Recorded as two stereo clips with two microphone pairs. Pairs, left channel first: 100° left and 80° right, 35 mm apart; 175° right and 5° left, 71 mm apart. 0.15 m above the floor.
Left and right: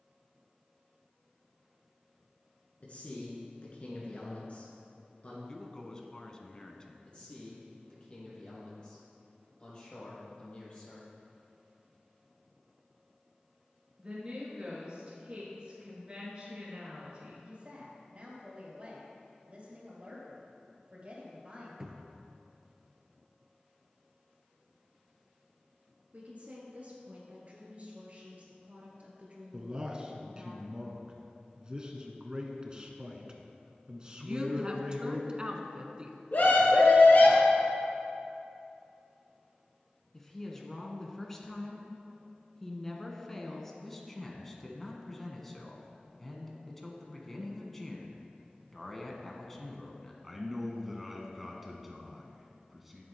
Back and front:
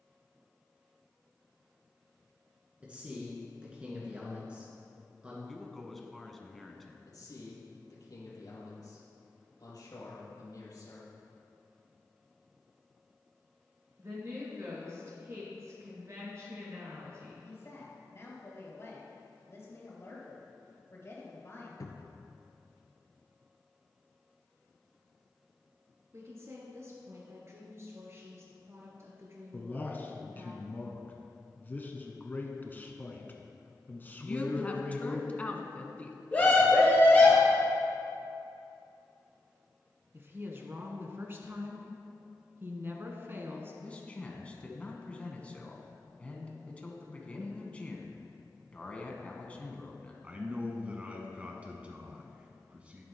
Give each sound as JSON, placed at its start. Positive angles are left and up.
{"t": 2.8, "sound": "a man speaking", "azimuth_deg": 75, "distance_m": 2.0}
{"t": 5.5, "sound": "a man speaking", "azimuth_deg": 105, "distance_m": 1.1}
{"t": 7.1, "sound": "a man speaking", "azimuth_deg": 160, "distance_m": 4.0}
{"t": 14.0, "sound": "a woman speaking", "azimuth_deg": -25, "distance_m": 2.5}
{"t": 17.4, "sound": "a woman speaking", "azimuth_deg": -125, "distance_m": 3.5}
{"t": 21.8, "sound": "a cupboard door", "azimuth_deg": -145, "distance_m": 0.9}
{"t": 26.1, "sound": "a woman speaking", "azimuth_deg": -35, "distance_m": 2.0}
{"t": 29.5, "sound": "a man speaking", "azimuth_deg": -125, "distance_m": 1.3}
{"t": 34.2, "sound": "a woman speaking", "azimuth_deg": -120, "distance_m": 1.2}
{"t": 36.3, "sound": "a scream", "azimuth_deg": 120, "distance_m": 3.0}
{"t": 40.1, "sound": "a woman speaking", "azimuth_deg": 35, "distance_m": 1.6}
{"t": 43.8, "sound": "a man speaking", "azimuth_deg": 160, "distance_m": 1.5}
{"t": 50.2, "sound": "a man speaking", "azimuth_deg": 5, "distance_m": 1.0}